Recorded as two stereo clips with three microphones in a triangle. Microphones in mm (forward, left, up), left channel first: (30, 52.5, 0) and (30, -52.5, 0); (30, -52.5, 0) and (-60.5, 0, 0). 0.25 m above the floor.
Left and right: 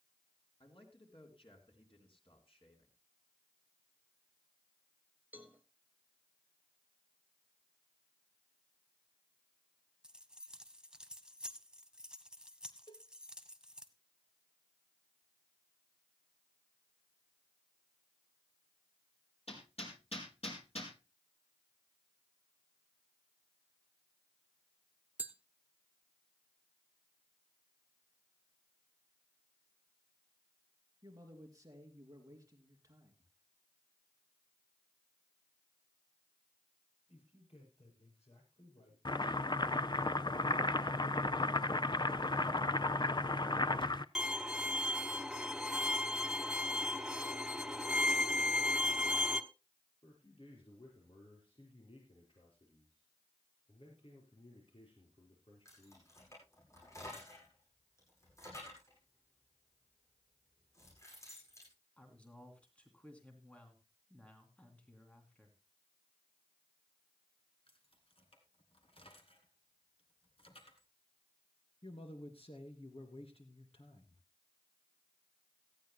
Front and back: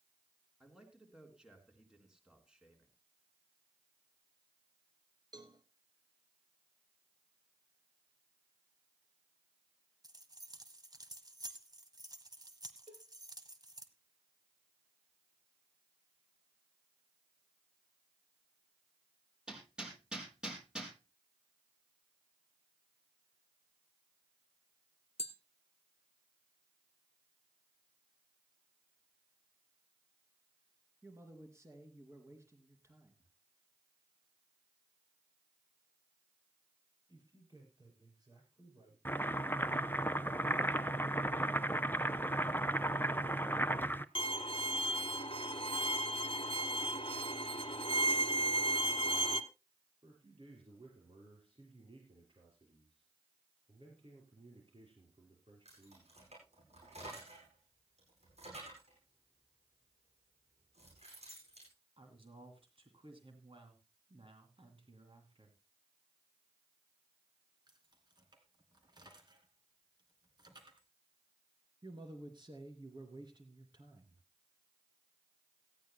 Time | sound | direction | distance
0.6 | a man speaking | 70° left | 3.5 m
5.3 | a cowbell | 160° right | 1.4 m
10.0 | keys jangling | 170° right | 1.2 m
12.9 | a cowbell | 135° left | 3 m
19.5 | hammering | 70° left | 4 m
25.2 | tapping | 15° right | 1.0 m
31.0 | a man speaking | 145° right | 3.5 m
37.1 | a man speaking | 100° left | 7 m
39.0 | chopping | 40° left | 0.5 m
44.1 | a violin | 5° right | 1.1 m
50.0 | a man speaking | 120° left | 5.5 m
55.6 | keys jangling | 150° left | 8.5 m
62.0 | a woman speaking | 165° left | 3 m
67.7 | keys jangling | 105° left | 2.5 m
71.8 | a man speaking | 110° left | 3 m